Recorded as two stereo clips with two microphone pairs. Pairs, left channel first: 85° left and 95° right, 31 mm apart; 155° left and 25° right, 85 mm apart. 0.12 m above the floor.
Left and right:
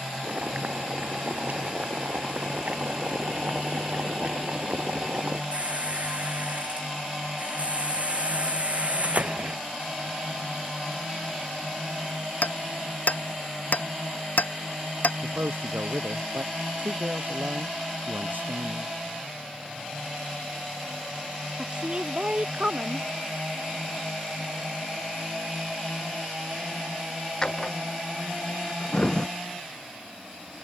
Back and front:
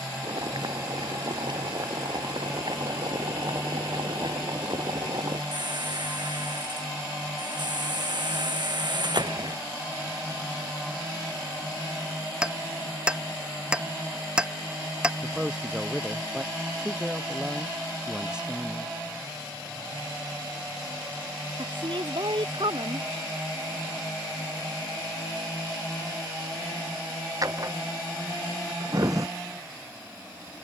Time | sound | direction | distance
0.2 | boiling | 55° right | ?
5.5 | a squeak | 55° right | ?
12.4 | hammering | 55° left | ?
15.2 | a man speaking | 105° right | ?
21.6 | a woman speaking | 40° right | ?
27.4 | a drawer | 20° left | ?